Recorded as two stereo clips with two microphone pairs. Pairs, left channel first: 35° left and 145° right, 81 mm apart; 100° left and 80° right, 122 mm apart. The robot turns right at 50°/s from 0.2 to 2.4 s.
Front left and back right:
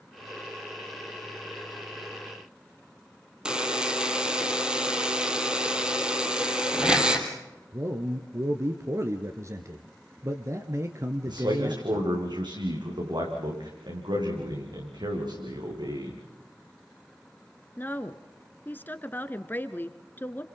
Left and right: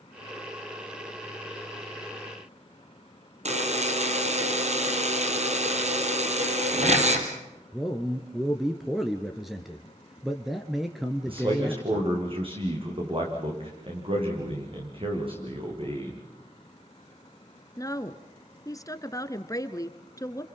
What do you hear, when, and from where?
3.5 s a buzzer: 65° right, 3 m
7.7 s a man speaking: 170° right, 1.6 m
11.3 s a man speaking: 125° right, 7 m
17.8 s a woman speaking: 70° left, 1.3 m